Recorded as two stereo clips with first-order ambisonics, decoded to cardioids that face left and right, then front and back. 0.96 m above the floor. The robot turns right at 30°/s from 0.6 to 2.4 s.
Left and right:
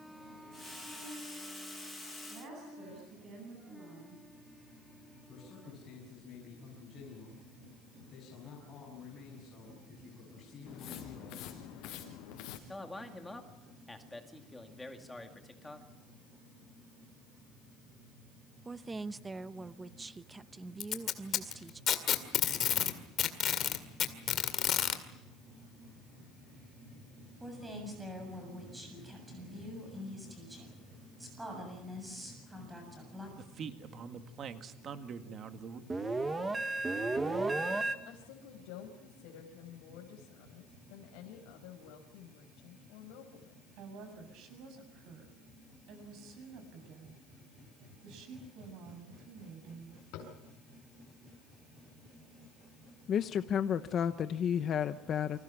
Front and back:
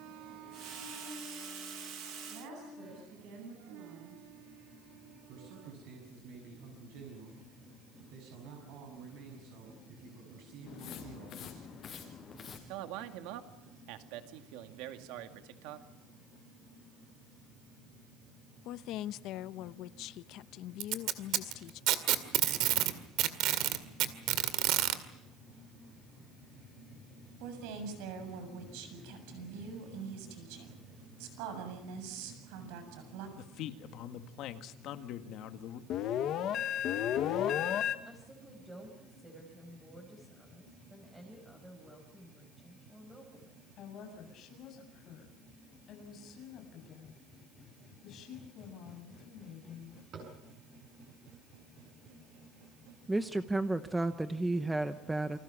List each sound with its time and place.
2.3 s a woman speaking: 145° right, 9.5 m
5.3 s a man speaking: 155° left, 6.5 m
10.7 s footsteps: 40° left, 3 m; by 12.6 s 70° left, 4 m
12.7 s a man speaking: 175° left, 2 m
18.6 s a woman speaking: 15° right, 0.8 m
20.8 s tape being pulled: 145° left, 2 m
27.4 s a woman speaking: 170° right, 7 m
33.4 s a man speaking: 35° right, 1.9 m
35.9 s an alarm: 15° right, 1.5 m
38.0 s a woman speaking: 100° left, 4.5 m
43.8 s a woman speaking: 50° right, 7 m
50.1 s tapping: 120° left, 7 m
53.1 s a woman speaking: 100° left, 0.8 m